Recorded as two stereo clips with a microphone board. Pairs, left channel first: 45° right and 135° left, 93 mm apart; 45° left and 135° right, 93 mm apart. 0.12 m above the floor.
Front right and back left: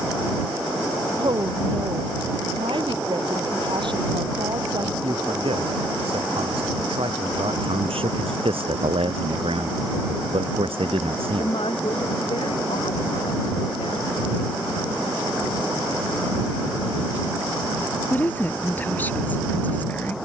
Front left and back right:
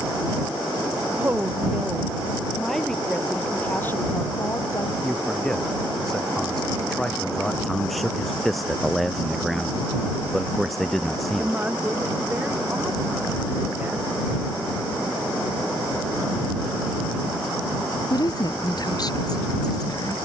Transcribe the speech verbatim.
Oh no, my weakness and compassion are all just... You forget, said Hans. Triceratops shook his fist at the lads on the ground, but of course they did not see him. The mongoose is very obvious, he said. What is it, Natasha?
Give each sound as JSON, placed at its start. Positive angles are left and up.
{"t": 1.2, "sound": "a woman speaking", "azimuth_deg": 160}
{"t": 5.0, "sound": "a man speaking", "azimuth_deg": 130}
{"t": 7.6, "sound": "a man speaking", "azimuth_deg": 135}
{"t": 11.4, "sound": "a woman speaking", "azimuth_deg": -60}
{"t": 18.1, "sound": "a woman speaking", "azimuth_deg": 20}